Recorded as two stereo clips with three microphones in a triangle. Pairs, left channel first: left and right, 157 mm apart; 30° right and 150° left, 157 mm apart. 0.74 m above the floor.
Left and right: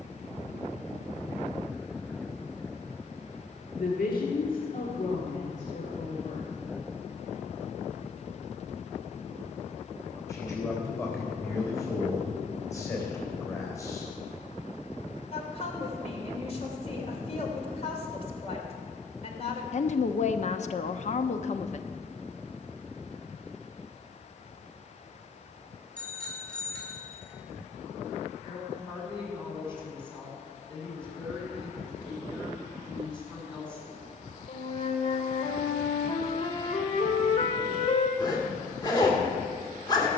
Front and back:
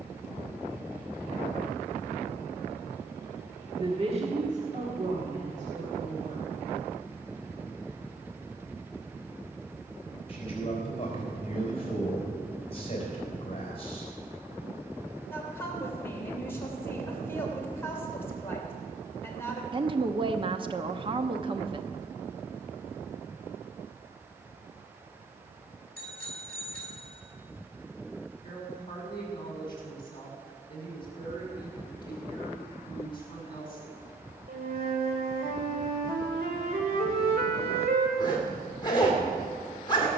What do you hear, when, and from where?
3.7 s a woman speaking: 100° left, 1.5 m; by 6.4 s 130° left, 3 m
10.3 s a man speaking: 20° left, 4 m
15.3 s a woman speaking: 45° left, 3 m
19.7 s a woman speaking: 105° left, 0.8 m
26.0 s a bicycle bell: 175° left, 2.5 m
28.4 s a woman speaking: 30° left, 5.5 m
34.5 s a flute: 140° left, 1.8 m
38.2 s a zipper: 30° left, 2.5 m